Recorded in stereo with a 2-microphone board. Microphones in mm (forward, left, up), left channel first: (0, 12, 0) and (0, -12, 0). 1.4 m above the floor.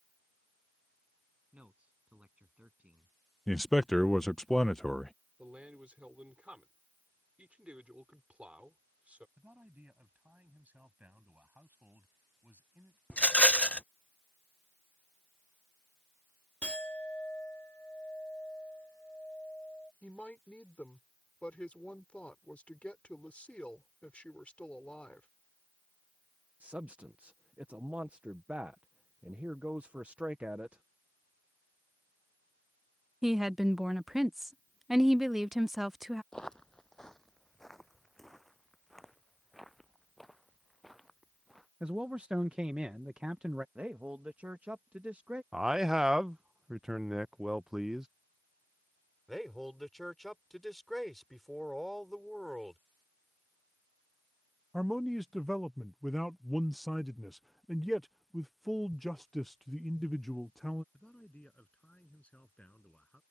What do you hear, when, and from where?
1.5 s a man speaking: 55° right (ahead or behind)
3.5 s a man speaking: 15° left (ahead or behind)
5.4 s a man speaking: 55° right (ahead or behind)
9.4 s a man speaking: 80° right
13.1 s a rattle: 55° left (ahead or behind)
16.6 s a clink: 65° left (ahead or behind)
20.0 s a woman speaking: 55° left (ahead or behind)
26.6 s a man speaking: 70° right (ahead or behind)
33.2 s a woman speaking: 10° right (ahead or behind)
36.3 s footsteps: 35° left (ahead or behind); by 41.7 s centre (ahead or behind)
41.8 s a man speaking: 45° right (ahead or behind)
43.8 s a man speaking: 75° right (ahead or behind)
45.5 s a man speaking: 20° right (ahead or behind)
49.3 s a man speaking: 5° left (ahead or behind)
54.7 s a man speaking: 5° left (ahead or behind)
60.9 s a man speaking: 55° left (ahead or behind)